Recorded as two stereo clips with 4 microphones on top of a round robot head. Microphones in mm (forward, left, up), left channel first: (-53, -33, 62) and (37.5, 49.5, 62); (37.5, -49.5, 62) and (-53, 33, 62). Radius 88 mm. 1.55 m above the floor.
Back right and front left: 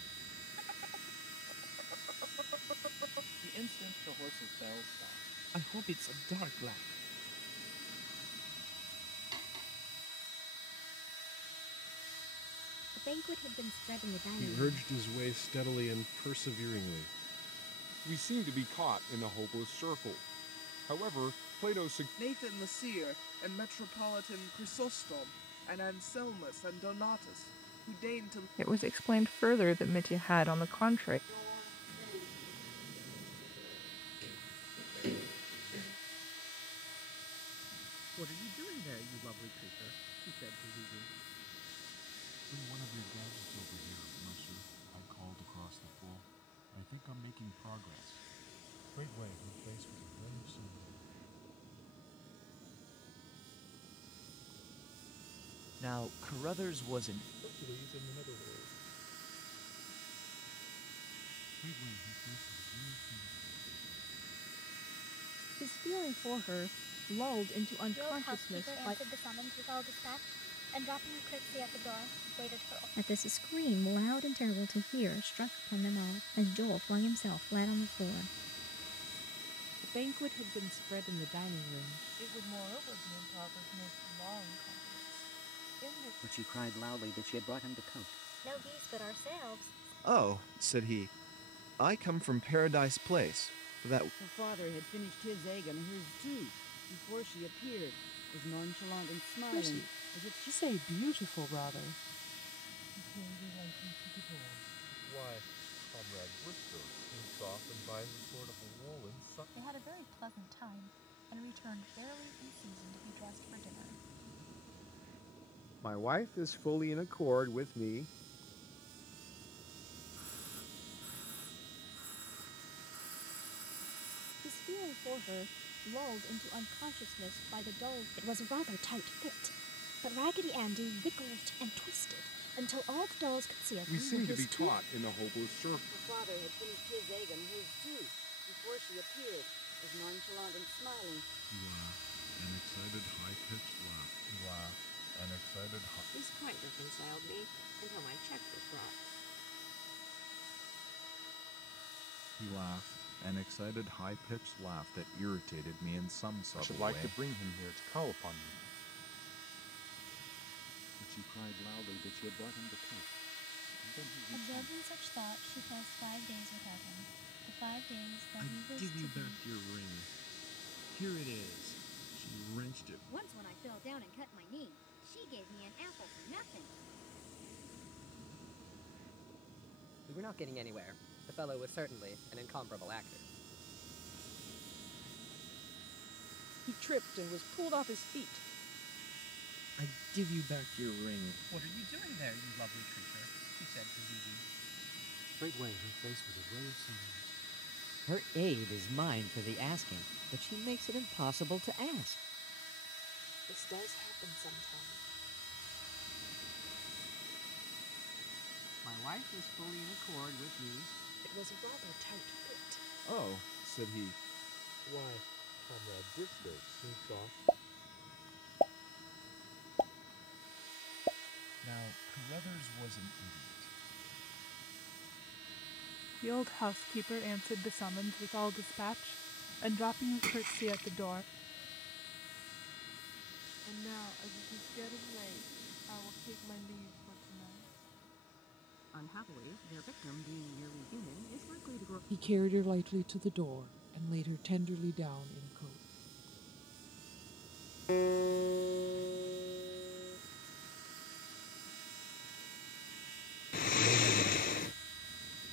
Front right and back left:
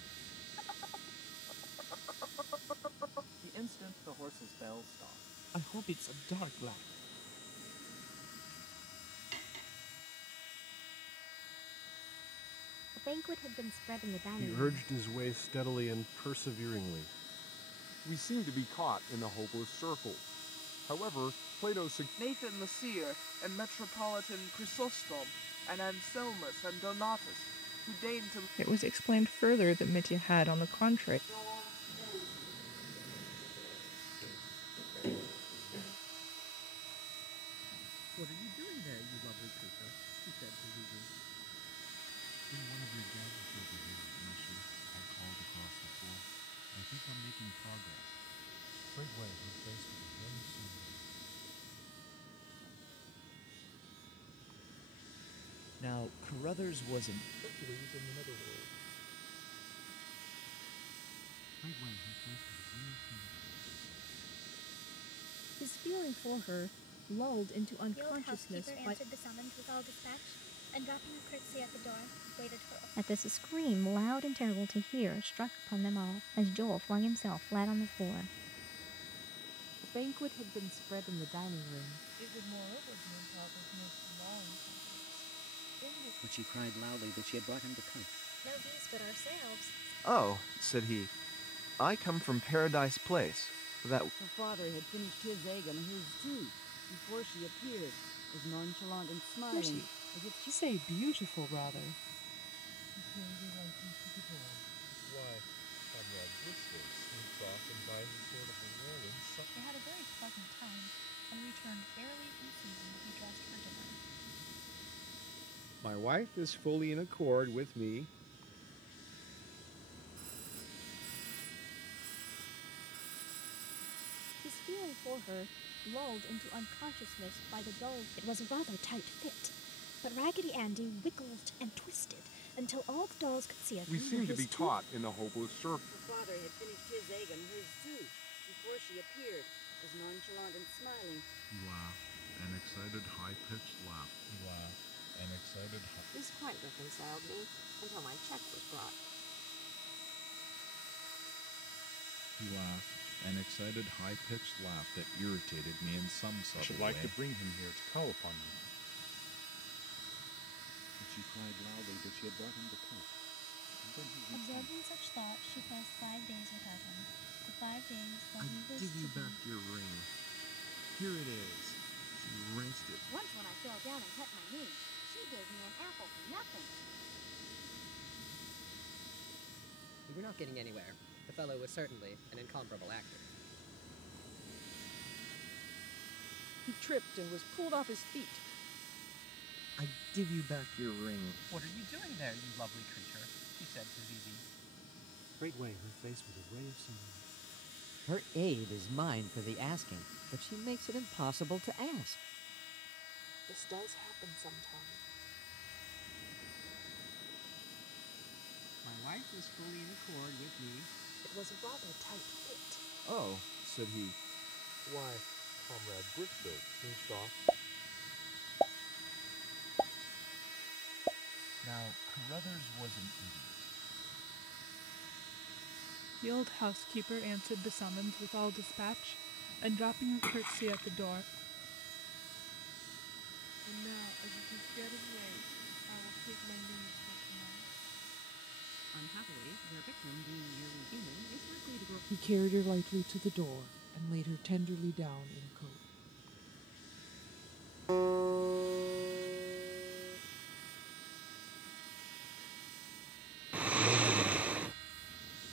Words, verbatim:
The instant the horse's bells stopped. I hope it's a dark black. The banquet had been spread in the dining room. He urged his way steadily and perseveringly. We seem to be caught in a hopeless circle. However, Plato suggests Nathan the seer and Metropolitan Chrysostom and Anselmus and Donatus, who deigned to... It was explained further that Mitya had, on the contrary, "What are you doing there, you lovely creature?" he said to Lulu. "In one of your gadgets over here, Mercer," I called across the floor. "I think I'm making progress. Straightway, we'll face with it very soon." Now, Carruthers wasn't Hercules in the netherworld. Straightway, he faces it very soon. His feeling for her lulled into unconsciousness by answered the summons with all dispatch, and rapping quickly at the door, waited for it. At this, a scream loud and terrible to hear struck upon them all, as Joel flung himself flat on the floor. The banquet had been spread in the dining room. It would moreover be in Proverbs' most long time. But she cried loudly that she had brought him to come. No geese but ourselves. "Oh," said he, "I come from Paradise Place." That her father had finished his egg and hers too, before she appeared, as nonchalant and smiling, as if she say beautiful, rather. She carried her license to the door. Why, Comrade Bristol sneaks off and buys a sort of a roll in some... They had a very pleasant time, and returned barely in season to be dressed for dinner. My wife is fully in accord with me. His feeling for her lulled into unconsciousness by the dull... It was a rather tight fit, but Raggedy Andy wiggled and twisted until all the dolls could see it. We seem to be caught in a hopeless circle. Her father had finished his egg and hers too, before she appeared, as nonchalant and smiling. Wow, an excited high-pitched laugh. Wow. An excited hot. This quite reconciled me until my check was brought. He laughed, an excited high-pitched laugh that irritated me in some subtle way. I should like way. to bring him here to call upon me. But she cried loudly that she had brought him to come. Absorbed in such thought, she passed five days without him. The five days that I he was give to you back be... your ring. Here it is. She wrenched it. Once when I fell down and cut my knee, she gave me an apple for nothing. We were not getting anywhere. The fellow was certainly an incomparable actor. He tripped and was pulled off his feet. I give you back your ring. What are you doing there, you lovely creature? She said to Zuzu. Straightway, her face was a ray of sunlight. Her aid is mine for the asking, but she makes it impossible to ask. This does happen sometimes. My wife is fully in accord with me. It was a rather tight fit. Oh, said he. Why, Comrade Brickbait sneaked off. Now, Carruthers was an idiot. The old housekeeper answered the summons with all dispatch, and dropping a curtsy at the door. And now, as it is getting late, I will take my leave for tonight. Unhappily, their victim, being nearly human, is likely to grow... He carried her lightly to the door, and laid her tenderly down in a coat.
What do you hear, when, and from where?
0.6 s laughter: 20° left
3.4 s a man speaking: 75° left
5.5 s a man speaking: 5° left
9.3 s cutlery clinking: 100° left
13.0 s a woman speaking: 150° right
14.4 s a man speaking: 115° right
18.1 s a man speaking: 15° left
22.2 s a woman speaking: 125° right
28.6 s a woman speaking: 60° right
31.3 s a sliding door: 30° left
38.2 s a man speaking: 120° left
42.5 s a man speaking: 10° right
49.0 s a man speaking: 95° right
55.8 s a man speaking: 40° right
57.4 s a man speaking: 170° right
61.6 s a man speaking: 110° right
65.6 s a woman speaking: 55° right
68.0 s a woman speaking: 35° right
73.0 s a woman speaking: 140° right
79.8 s a woman speaking: 75° left
82.2 s a woman speaking: 120° left
86.2 s a man speaking: 150° left
88.4 s a woman speaking: 120° left
90.0 s a man speaking: 40° left
94.2 s a woman speaking: 95° right
99.5 s a woman speaking: 80° right
103.0 s a woman speaking: 175° left
105.1 s a man speaking: 60° right
109.5 s a woman speaking: 105° left
115.8 s a man speaking: 155° left
120.2 s a doorbell: 115° left
124.4 s a woman speaking: 85° left
128.2 s a woman speaking: 5° right
133.9 s a man speaking: 125° right
135.9 s a woman speaking: 15° right
141.5 s a man speaking: 140° right
144.3 s a man speaking: 60° right
146.1 s a woman speaking: 160° right
152.4 s a man speaking: 110° left
156.6 s a man speaking: 20° right
161.0 s a man speaking: 165° left
164.3 s a woman speaking: straight ahead
168.4 s a man speaking: 155° right
173.1 s a woman speaking: 160° right
180.1 s a man speaking: 120° left
186.7 s a woman speaking: 90° left
189.8 s a man speaking: 65° left
191.5 s a man speaking: 45° left
195.4 s a man speaking: 100° left
198.1 s a man speaking: 85° left
203.5 s a woman speaking: 170° right
208.8 s a man speaking: 65° right
211.2 s a woman speaking: 25° left
213.1 s a man speaking: 175° right
214.9 s a man speaking: 150° right
217.5 s a pop: 115° right
221.6 s a man speaking: 60° left
226.2 s a woman speaking: 150° left
230.2 s a splash: 35° left
233.7 s a woman speaking: 155° left
238.9 s a woman speaking: 155° left
242.1 s a woman speaking: 90° left
247.9 s a guitar: 160° right
253.5 s snoring: 145° right